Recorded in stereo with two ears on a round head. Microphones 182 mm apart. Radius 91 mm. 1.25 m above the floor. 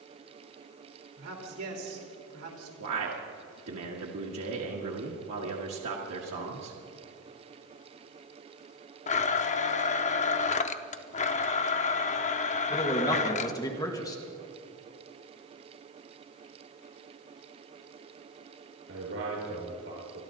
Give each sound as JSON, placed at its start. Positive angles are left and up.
{"t": 1.2, "sound": "a man speaking", "side_deg": -80, "distance_m": 4.0}
{"t": 2.8, "sound": "a man speaking", "side_deg": -85, "distance_m": 1.8}
{"t": 9.1, "sound": "a blender", "side_deg": 35, "distance_m": 0.6}
{"t": 12.7, "sound": "a man speaking", "side_deg": 20, "distance_m": 1.9}
{"t": 18.9, "sound": "a man speaking", "side_deg": -75, "distance_m": 4.5}